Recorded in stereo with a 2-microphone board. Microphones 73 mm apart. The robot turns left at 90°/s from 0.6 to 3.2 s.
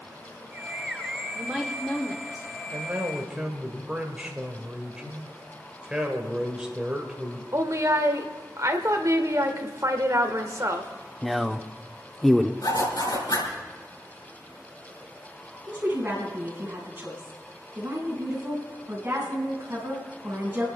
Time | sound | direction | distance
1.4 | a woman speaking | 145° right | 1.3 m
2.7 | a man speaking | 120° right | 2 m
7.5 | a woman speaking | 45° right (ahead or behind) | 1.6 m
11.2 | a man speaking | centre (ahead or behind) | 0.8 m
12.6 | a zipper | 75° left (ahead or behind) | 6 m
15.7 | a woman speaking | 25° right (ahead or behind) | 5 m